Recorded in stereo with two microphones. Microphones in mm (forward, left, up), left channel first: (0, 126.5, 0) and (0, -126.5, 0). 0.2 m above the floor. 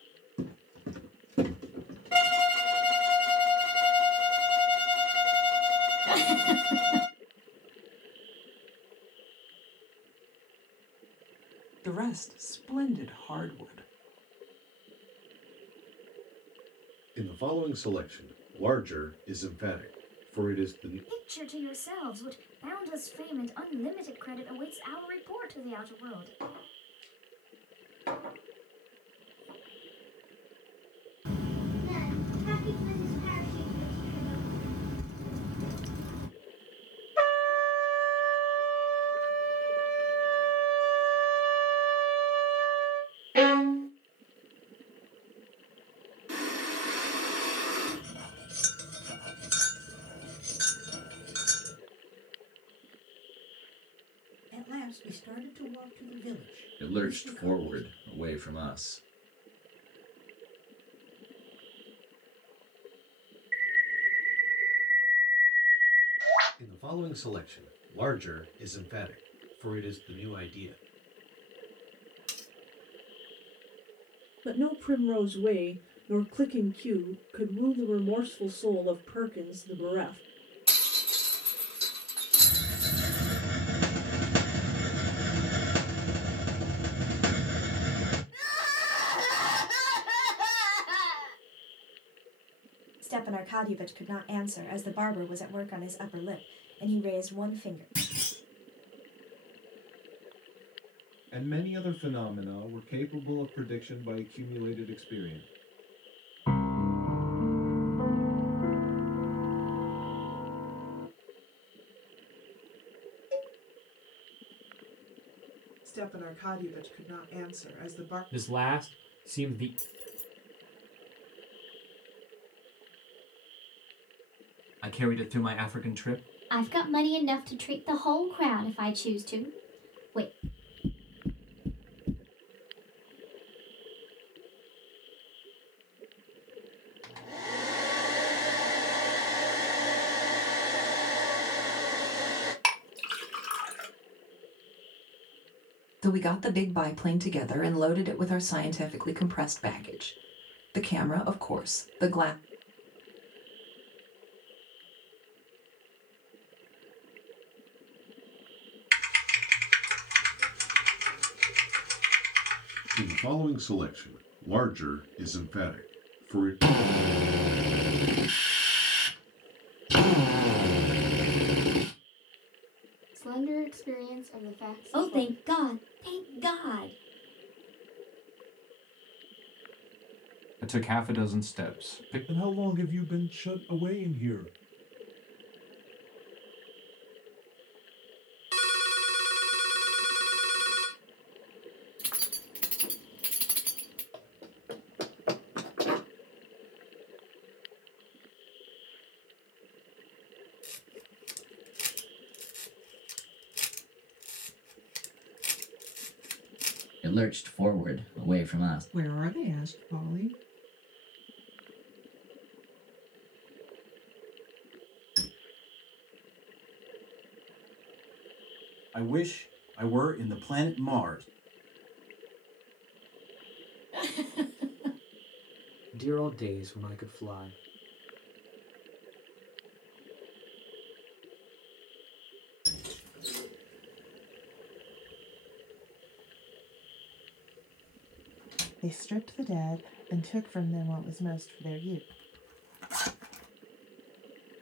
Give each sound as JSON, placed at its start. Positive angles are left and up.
{"t": 0.4, "sound": "footsteps", "side_deg": -65, "distance_m": 0.8}
{"t": 2.1, "sound": "a violin", "side_deg": 20, "distance_m": 1.1}
{"t": 6.1, "sound": "a giggle", "side_deg": 15, "distance_m": 1.0}
{"t": 11.8, "sound": "a woman speaking", "side_deg": 10, "distance_m": 1.0}
{"t": 17.2, "sound": "a man speaking", "side_deg": -35, "distance_m": 1.4}
{"t": 21.1, "sound": "a woman speaking", "side_deg": -10, "distance_m": 1.9}
{"t": 26.4, "sound": "a clink", "side_deg": -40, "distance_m": 1.0}
{"t": 31.2, "sound": "a child speaking", "side_deg": -60, "distance_m": 1.1}
{"t": 37.2, "sound": "a trumpet", "side_deg": -5, "distance_m": 1.0}
{"t": 43.4, "sound": "a violin", "side_deg": -35, "distance_m": 0.7}
{"t": 46.3, "sound": "breathing", "side_deg": -70, "distance_m": 1.0}
{"t": 47.9, "sound": "cutlery clinking", "side_deg": -60, "distance_m": 1.4}
{"t": 54.5, "sound": "a man speaking", "side_deg": -40, "distance_m": 2.0}
{"t": 56.8, "sound": "a man speaking", "side_deg": -50, "distance_m": 1.9}
{"t": 63.5, "sound": "a bird", "side_deg": -45, "distance_m": 0.8}
{"t": 66.6, "sound": "a man speaking", "side_deg": -40, "distance_m": 2.0}
{"t": 72.3, "sound": "cutlery clinking", "side_deg": -65, "distance_m": 1.5}
{"t": 74.5, "sound": "a woman speaking", "side_deg": -45, "distance_m": 1.3}
{"t": 80.7, "sound": "a rattle", "side_deg": -25, "distance_m": 1.3}
{"t": 82.4, "sound": "a hiss", "side_deg": -50, "distance_m": 0.7}
{"t": 88.3, "sound": "crying", "side_deg": -20, "distance_m": 1.6}
{"t": 93.0, "sound": "a woman speaking", "side_deg": -20, "distance_m": 1.0}
{"t": 98.0, "sound": "a clunk", "side_deg": -5, "distance_m": 1.7}
{"t": 101.3, "sound": "a man speaking", "side_deg": -35, "distance_m": 1.3}
{"t": 106.5, "sound": "a piano", "side_deg": 15, "distance_m": 0.8}
{"t": 113.3, "sound": "a cowbell", "side_deg": -5, "distance_m": 1.6}
{"t": 115.8, "sound": "a woman speaking", "side_deg": -45, "distance_m": 2.0}
{"t": 118.3, "sound": "a man speaking", "side_deg": -30, "distance_m": 1.7}
{"t": 119.8, "sound": "keys jangling", "side_deg": 40, "distance_m": 1.0}
{"t": 124.8, "sound": "a man speaking", "side_deg": -10, "distance_m": 1.9}
{"t": 126.5, "sound": "a woman speaking", "side_deg": -20, "distance_m": 1.3}
{"t": 130.4, "sound": "knocking", "side_deg": -30, "distance_m": 1.4}
{"t": 137.0, "sound": "a hair dryer", "side_deg": -15, "distance_m": 1.2}
{"t": 142.6, "sound": "a clink", "side_deg": 0, "distance_m": 1.0}
{"t": 146.0, "sound": "a woman speaking", "side_deg": 20, "distance_m": 1.4}
{"t": 158.9, "sound": "typing on a keyboard", "side_deg": -40, "distance_m": 1.1}
{"t": 163.0, "sound": "a man speaking", "side_deg": -55, "distance_m": 1.9}
{"t": 166.6, "sound": "a drill", "side_deg": -60, "distance_m": 1.4}
{"t": 173.2, "sound": "a woman speaking", "side_deg": -15, "distance_m": 1.5}
{"t": 174.9, "sound": "a woman speaking", "side_deg": 15, "distance_m": 1.0}
{"t": 180.6, "sound": "a man speaking", "side_deg": 0, "distance_m": 1.4}
{"t": 182.3, "sound": "a man speaking", "side_deg": -25, "distance_m": 1.0}
{"t": 188.5, "sound": "a ringtone", "side_deg": -25, "distance_m": 1.0}
{"t": 192.0, "sound": "keys jangling", "side_deg": -5, "distance_m": 0.9}
{"t": 194.1, "sound": "running footsteps", "side_deg": -15, "distance_m": 1.0}
{"t": 200.6, "sound": "a camera shutter", "side_deg": 30, "distance_m": 0.5}
{"t": 207.0, "sound": "a man speaking", "side_deg": -35, "distance_m": 1.5}
{"t": 208.9, "sound": "a woman speaking", "side_deg": -50, "distance_m": 1.5}
{"t": 215.2, "sound": "a squeak", "side_deg": -80, "distance_m": 0.6}
{"t": 218.9, "sound": "a man speaking", "side_deg": -10, "distance_m": 1.1}
{"t": 223.9, "sound": "a giggle", "side_deg": -20, "distance_m": 1.7}
{"t": 225.9, "sound": "a man speaking", "side_deg": -5, "distance_m": 1.4}
{"t": 232.7, "sound": "a squeak", "side_deg": -35, "distance_m": 1.5}
{"t": 238.8, "sound": "a woman speaking", "side_deg": 5, "distance_m": 1.0}
{"t": 242.1, "sound": "a zipper", "side_deg": -60, "distance_m": 0.7}